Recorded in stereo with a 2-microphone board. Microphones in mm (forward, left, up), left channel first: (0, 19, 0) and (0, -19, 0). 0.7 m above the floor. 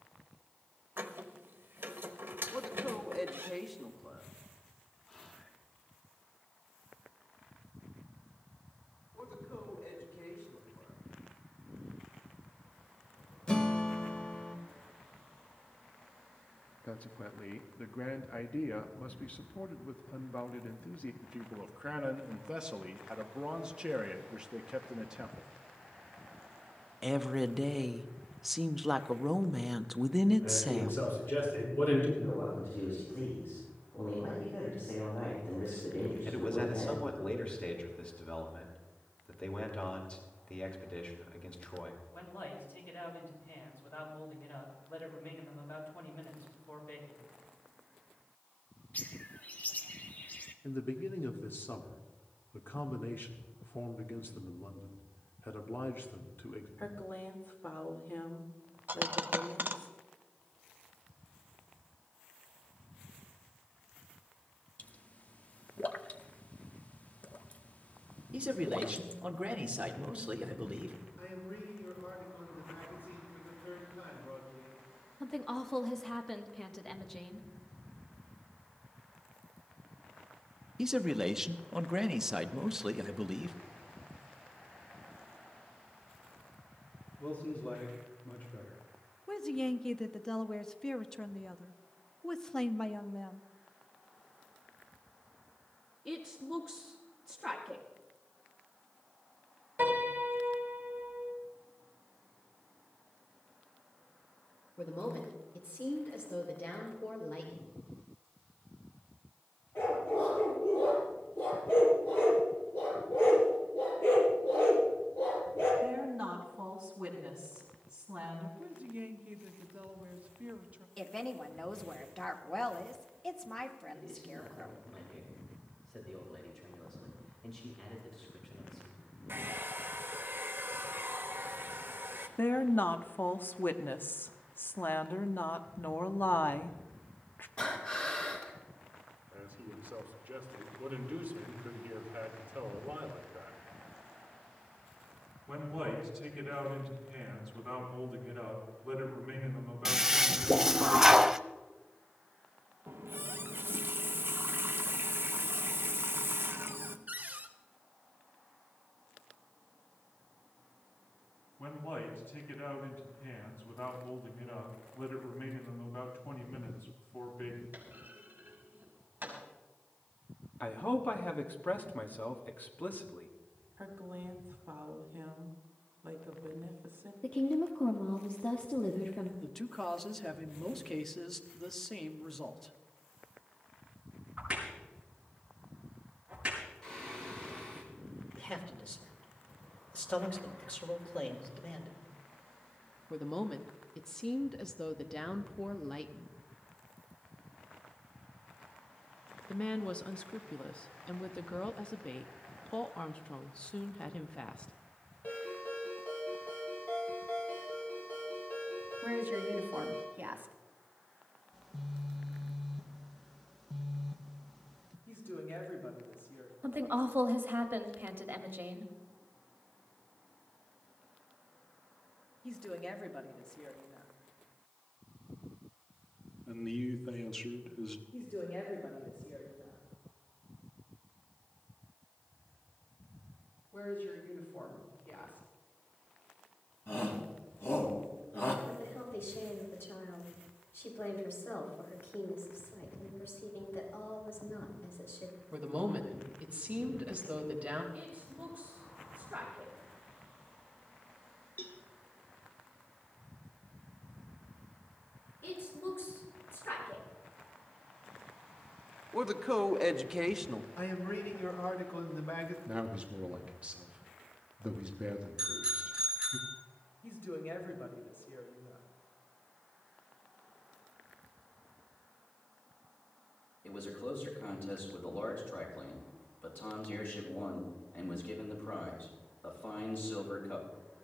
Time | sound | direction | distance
1.0 | a squeak | 65° right (ahead or behind) | 1.2 m
2.5 | a woman speaking | centre (ahead or behind) | 1.3 m
5.1 | whispering | 20° left (ahead or behind) | 1.9 m
9.1 | a woman speaking | 80° left | 6.5 m
13.5 | a guitar | 25° left (ahead or behind) | 1.2 m
16.8 | a man speaking | 35° left (ahead or behind) | 0.7 m
21.2 | a man speaking | 15° right (ahead or behind) | 0.9 m
27.0 | a woman speaking | 5° right (ahead or behind) | 0.6 m
30.4 | a man speaking | 75° left (ahead or behind) | 7.5 m
32.2 | a man speaking | 80° left | 5 m
36.2 | a man speaking | 30° left (ahead or behind) | 2 m
42.1 | a man speaking | 70° left (ahead or behind) | 5 m
48.9 | a bird | 45° left (ahead or behind) | 0.9 m
50.6 | a man speaking | 65° left (ahead or behind) | 1.7 m
56.8 | a woman speaking | 60° left (ahead or behind) | 2.5 m
58.9 | a dropped coin | 55° right (ahead or behind) | 0.7 m
64.8 | a pop | 40° left (ahead or behind) | 0.9 m
68.3 | a man speaking | 30° right (ahead or behind) | 1.6 m
71.2 | a man speaking | 70° left (ahead or behind) | 8.5 m
75.2 | a woman speaking | 10° left (ahead or behind) | 1.3 m
80.8 | a man speaking | 10° right (ahead or behind) | 0.8 m
87.2 | a man speaking | 45° left (ahead or behind) | 2 m
89.3 | a woman speaking | 15° left (ahead or behind) | 0.8 m
96.0 | a woman speaking | 15° left (ahead or behind) | 1.5 m
99.8 | a piano | 50° right (ahead or behind) | 3.5 m
104.8 | a woman speaking | 65° left (ahead or behind) | 2.5 m
109.8 | a dog barking | 85° left | 8 m
115.8 | a woman speaking | 20° right (ahead or behind) | 6.5 m
118.6 | a woman speaking | 40° right (ahead or behind) | 1.6 m
121.0 | a woman speaking | 15° left (ahead or behind) | 1.3 m
123.9 | a man speaking | 10° left (ahead or behind) | 3.5 m
129.3 | a hair dryer | 70° right (ahead or behind) | 1.2 m
132.4 | a woman speaking | 60° left (ahead or behind) | 0.8 m
137.6 | breathing | 35° left (ahead or behind) | 3.5 m
139.3 | a man speaking | 45° right (ahead or behind) | 2 m
145.5 | a man speaking | 10° right (ahead or behind) | 7 m
149.8 | a toilet flushing | 15° right (ahead or behind) | 0.5 m
152.9 | a running tap | 70° right (ahead or behind) | 0.8 m
157.1 | a cupboard door | 40° right (ahead or behind) | 1.0 m
161.6 | a man speaking | 75° left (ahead or behind) | 4.5 m
167.7 | a clunk | 50° right (ahead or behind) | 4 m
170.6 | a man speaking | 50° left (ahead or behind) | 1.6 m
173.8 | a woman speaking | 65° right (ahead or behind) | 2 m
177.2 | a woman speaking | 35° left (ahead or behind) | 1.1 m
179.4 | a man speaking | 10° left (ahead or behind) | 1.2 m
184.4 | a crack | 25° right (ahead or behind) | 5.5 m
186.8 | singing | 20° left (ahead or behind) | 5 m
188.3 | a man speaking | 35° left (ahead or behind) | 2 m
193.1 | a woman speaking | 15° left (ahead or behind) | 0.6 m
199.5 | a woman speaking | 30° left (ahead or behind) | 0.6 m
205.2 | a ringtone | 45° left (ahead or behind) | 7 m
209.0 | a woman speaking | 55° right (ahead or behind) | 1.8 m
211.5 | a phone buzzing | centre (ahead or behind) | 0.8 m
215.1 | a woman speaking | 70° left (ahead or behind) | 4 m
216.6 | a woman speaking | 60° right (ahead or behind) | 1.7 m
222.4 | a woman speaking | 20° left (ahead or behind) | 1.6 m
226.5 | a man speaking | 10° left (ahead or behind) | 1.5 m
228.1 | a woman speaking | 50° left (ahead or behind) | 3.5 m
233.7 | a woman speaking | 55° left (ahead or behind) | 4.5 m
236.9 | a shout | 80° left | 4.5 m
238.7 | a woman speaking | 75° left (ahead or behind) | 5 m
245.5 | a woman speaking | 30° right (ahead or behind) | 3 m
247.9 | a woman speaking | 40° right (ahead or behind) | 4 m
251.6 | a cowbell | 55° left (ahead or behind) | 1.7 m
255.4 | a woman speaking | 75° left (ahead or behind) | 7.5 m
259.1 | a woman speaking | 10° right (ahead or behind) | 0.9 m
260.8 | a man speaking | 75° left (ahead or behind) | 3 m
262.7 | a man speaking | 30° right (ahead or behind) | 1.1 m
265.4 | a bicycle bell | 15° right (ahead or behind) | 3.5 m
267.0 | a woman speaking | 65° left (ahead or behind) | 3 m
273.6 | a man speaking | 60° left (ahead or behind) | 7 m